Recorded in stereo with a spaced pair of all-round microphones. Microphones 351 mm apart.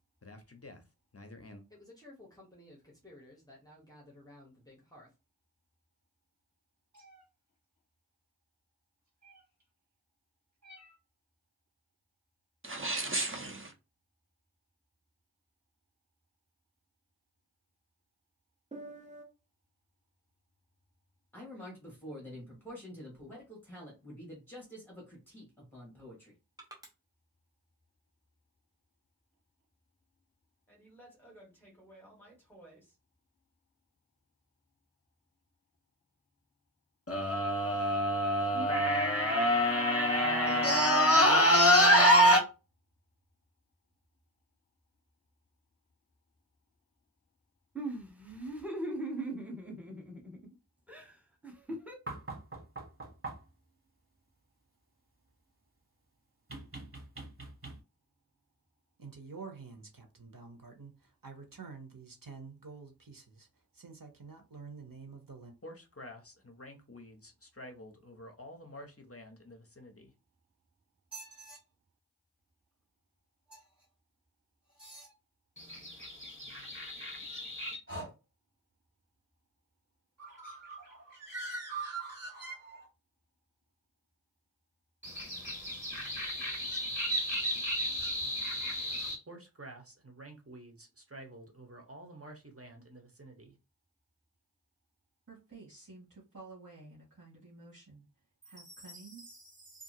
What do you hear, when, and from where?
0.2 s a man speaking: 45° left (ahead or behind), 0.5 m
1.7 s a man speaking: 10° left (ahead or behind), 0.9 m
6.9 s a cat meowing: 55° right (ahead or behind), 1.6 m
12.6 s a sneeze: 35° right (ahead or behind), 0.6 m
18.7 s a piano: 20° right (ahead or behind), 0.7 m
21.3 s a man speaking: 5° left (ahead or behind), 1.3 m
26.6 s crushing: 10° right (ahead or behind), 0.8 m
30.7 s a man speaking: 5° left (ahead or behind), 1.6 m
37.1 s a scream: 40° left (ahead or behind), 0.9 m
47.8 s laughter: 5° right (ahead or behind), 0.7 m
52.1 s knocking: 35° right (ahead or behind), 0.7 m
59.0 s a man speaking: 70° right (ahead or behind), 0.8 m
65.6 s a man speaking: 40° left (ahead or behind), 0.6 m
71.1 s a squeak: 5° right (ahead or behind), 2 m
75.6 s a bird: 35° left (ahead or behind), 0.9 m
77.9 s breathing: 35° right (ahead or behind), 2.5 m
80.2 s a bird: 45° right (ahead or behind), 2 m
85.0 s a bird: 35° right (ahead or behind), 1.9 m
89.3 s a man speaking: 40° right (ahead or behind), 0.7 m
95.3 s a woman speaking: 55° right (ahead or behind), 1.1 m
98.4 s a chime: 30° right (ahead or behind), 2 m